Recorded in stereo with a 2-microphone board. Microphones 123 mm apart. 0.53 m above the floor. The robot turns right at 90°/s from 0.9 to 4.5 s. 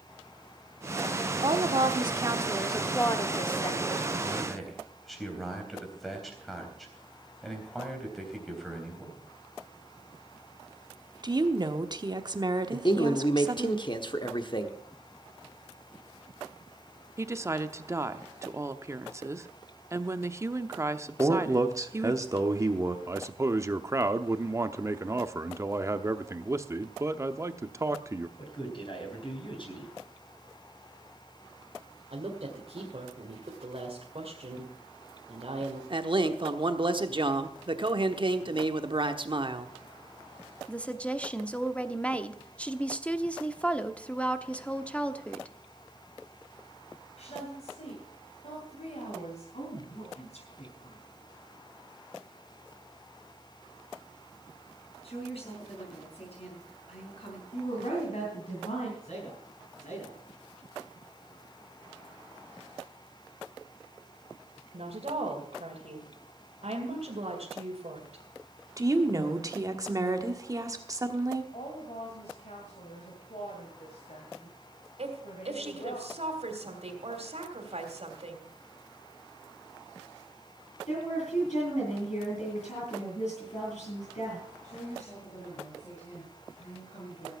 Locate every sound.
1.4 s a woman speaking: 120° right, 1.0 m; by 4.0 s 120° left, 1.0 m
4.2 s a man speaking: 20° right (ahead or behind), 3.5 m; by 9.2 s centre (ahead or behind), 3.5 m
11.2 s a woman speaking: 40° right (ahead or behind), 1.0 m
12.7 s a man speaking: 45° left (ahead or behind), 1.0 m
17.2 s a woman speaking: 25° right (ahead or behind), 0.7 m
21.2 s a man speaking: 25° right (ahead or behind), 0.9 m
23.1 s a man speaking: 25° right (ahead or behind), 0.7 m
28.4 s a man speaking: 45° left (ahead or behind), 4 m
32.1 s a woman speaking: 55° right (ahead or behind), 2.5 m
35.9 s a man speaking: 45° right (ahead or behind), 1.1 m
40.7 s a woman speaking: 10° left (ahead or behind), 0.7 m
47.2 s a woman speaking: 70° left (ahead or behind), 3.5 m
49.5 s a woman speaking: 65° left (ahead or behind), 4.5 m
55.0 s a woman speaking: 60° left (ahead or behind), 5.5 m
57.5 s a woman speaking: 75° left (ahead or behind), 3.5 m
59.0 s a man speaking: 80° left, 6 m
64.7 s a woman speaking: 65° right (ahead or behind), 2.5 m
68.8 s a woman speaking: 30° right (ahead or behind), 1.4 m
71.5 s a woman speaking: 70° left (ahead or behind), 2.5 m
75.0 s a woman speaking: 65° right (ahead or behind), 2.5 m
80.9 s a woman speaking: 75° left (ahead or behind), 10 m
84.6 s a woman speaking: 80° left, 6.5 m